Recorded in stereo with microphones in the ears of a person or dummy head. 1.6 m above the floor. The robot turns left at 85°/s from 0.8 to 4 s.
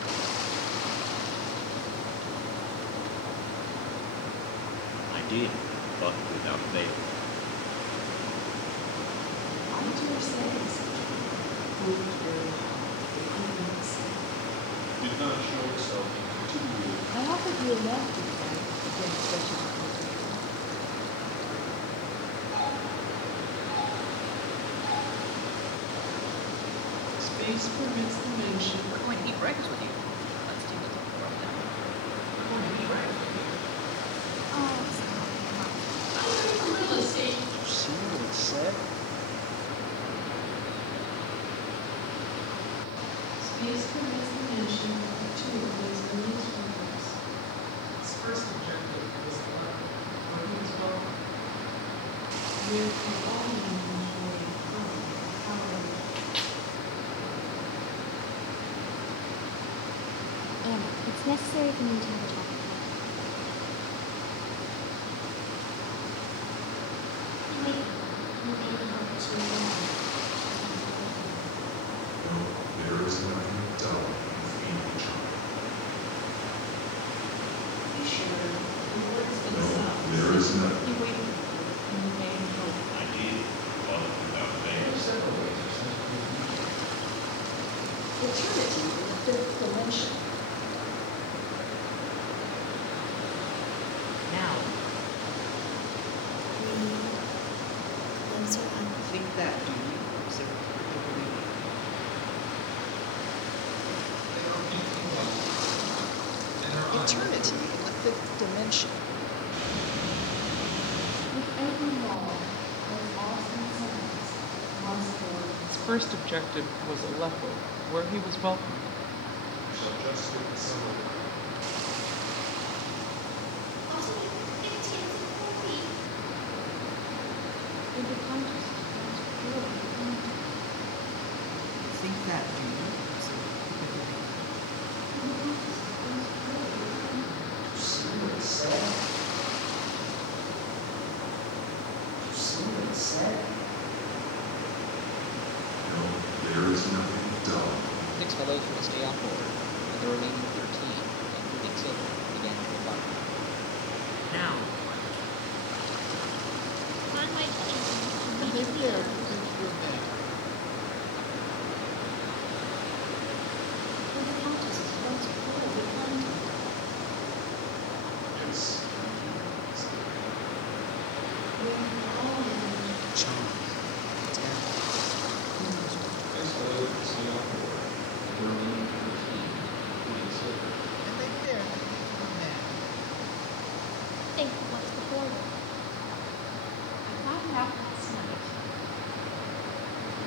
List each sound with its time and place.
5.1 s a man speaking: 55° left (ahead or behind), 0.6 m
9.7 s a woman speaking: 80° left, 4 m
14.9 s a man speaking: 35° right (ahead or behind), 3.5 m
17.1 s a woman speaking: 10° left (ahead or behind), 1.2 m
22.5 s a doorbell: 15° right (ahead or behind), 4 m
27.2 s a woman speaking: 55° right (ahead or behind), 2.0 m
28.9 s a man speaking: 50° right (ahead or behind), 1.2 m
32.4 s a man speaking: 75° right (ahead or behind), 1.7 m
34.5 s a woman speaking: 65° left (ahead or behind), 1.1 m
36.1 s a woman speaking: 75° left (ahead or behind), 5 m
37.5 s a man speaking: 40° right (ahead or behind), 0.9 m
43.4 s a woman speaking: 60° left (ahead or behind), 4 m
48.0 s a woman speaking: 80° right, 8.5 m
52.6 s a woman speaking: 75° right (ahead or behind), 7.5 m
56.1 s a microwave: 5° right (ahead or behind), 2 m
60.6 s a woman speaking: 65° left (ahead or behind), 0.5 m
67.5 s a woman speaking: 85° left, 4.5 m
72.2 s a man speaking: 65° right (ahead or behind), 7 m
77.9 s a woman speaking: 45° left (ahead or behind), 6 m
79.5 s a man speaking: 85° right, 5 m
80.8 s a woman speaking: 30° left (ahead or behind), 3 m
82.9 s a man speaking: 35° left (ahead or behind), 5 m
84.7 s a man speaking: 70° right (ahead or behind), 7.5 m
88.2 s a woman speaking: 55° left (ahead or behind), 1.4 m
94.3 s a man speaking: 75° left (ahead or behind), 1.3 m
96.6 s a woman speaking: 90° left, 1.2 m
99.0 s a woman speaking: 50° left (ahead or behind), 1.9 m
104.3 s a man speaking: 70° right (ahead or behind), 6 m
106.9 s a woman speaking: 80° left, 0.5 m
109.5 s a bird: 55° right (ahead or behind), 6 m
111.3 s a woman speaking: 5° left (ahead or behind), 3 m
115.6 s a woman speaking: 10° right (ahead or behind), 0.7 m
119.7 s a man speaking: 80° right, 1.5 m
123.9 s a woman speaking: 85° right, 6 m
127.9 s a woman speaking: 30° right (ahead or behind), 3.5 m
131.8 s a woman speaking: 60° right (ahead or behind), 1.2 m
135.1 s a woman speaking: 75° right (ahead or behind), 7 m
137.6 s a man speaking: 70° right (ahead or behind), 5.5 m
142.1 s a man speaking: 85° right, 4.5 m
145.9 s a man speaking: 80° right, 3 m
148.2 s a man speaking: 15° left (ahead or behind), 0.8 m
154.3 s a man speaking: 75° left (ahead or behind), 2 m
157.0 s a woman speaking: 45° right (ahead or behind), 0.7 m
158.4 s a man speaking: 20° left (ahead or behind), 1.2 m
164.1 s a woman speaking: 70° right (ahead or behind), 1.9 m
168.3 s a man speaking: 75° right (ahead or behind), 3.5 m
171.5 s a woman speaking: 60° right (ahead or behind), 5.5 m
173.0 s a man speaking: 65° left (ahead or behind), 1.1 m
176.3 s a man speaking: 75° right (ahead or behind), 7.5 m
181.1 s a man speaking: 65° left (ahead or behind), 1.2 m
184.2 s a woman speaking: 45° left (ahead or behind), 1.4 m
187.1 s a woman speaking: 55° left (ahead or behind), 1.0 m